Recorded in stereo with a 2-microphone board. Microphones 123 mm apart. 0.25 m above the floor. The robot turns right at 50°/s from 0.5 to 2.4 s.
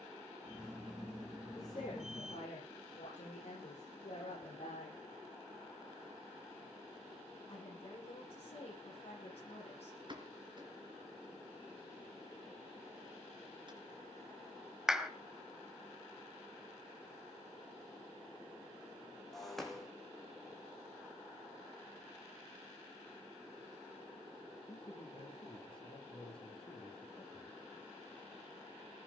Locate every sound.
1.6 s a woman speaking: 25° left, 10 m; by 5.0 s 70° left, 10 m
7.5 s a woman speaking: 55° left (ahead or behind), 9 m
10.1 s a pop: 40° right (ahead or behind), 3 m
14.9 s a clap: 5° right (ahead or behind), 1.2 m
19.3 s breaking glass: centre (ahead or behind), 2.5 m
24.7 s a man speaking: 40° left (ahead or behind), 6.5 m